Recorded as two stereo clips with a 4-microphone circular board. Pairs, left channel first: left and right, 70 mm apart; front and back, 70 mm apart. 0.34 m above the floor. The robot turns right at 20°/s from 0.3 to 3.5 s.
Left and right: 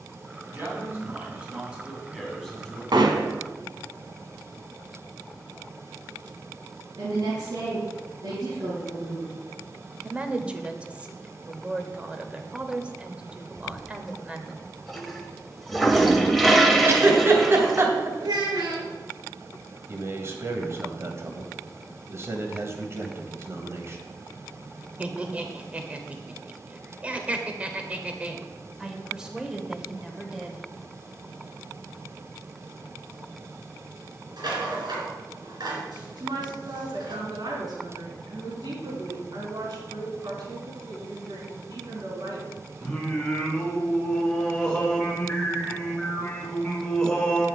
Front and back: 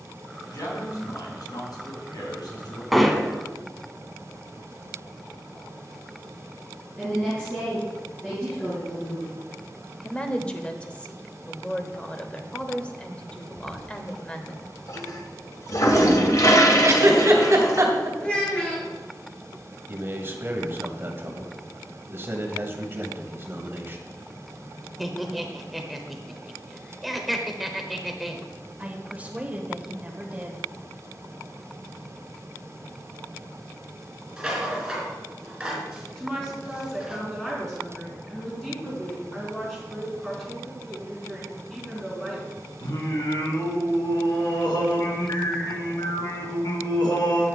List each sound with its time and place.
0.5 s a man speaking: 40° right, 3 m; by 2.8 s 10° left, 3 m
2.9 s hammering: 90° right, 1.0 m; by 3.3 s 80° right, 1.0 m
7.0 s a woman speaking: 70° right, 4 m
9.9 s a woman speaking: 50° right, 0.8 m
13.6 s a toilet flushing: straight ahead, 1.2 m
16.8 s a giggle: 135° right, 1.9 m
18.2 s a child speaking: 75° right, 4 m
19.9 s a man speaking: 130° right, 1.4 m
25.0 s laughter: 90° right, 1.0 m
28.8 s a woman speaking: 155° right, 1.4 m
34.4 s a rattle: 95° right, 4 m
36.2 s a woman speaking: 85° right, 4.5 m
42.8 s singing: 10° left, 2 m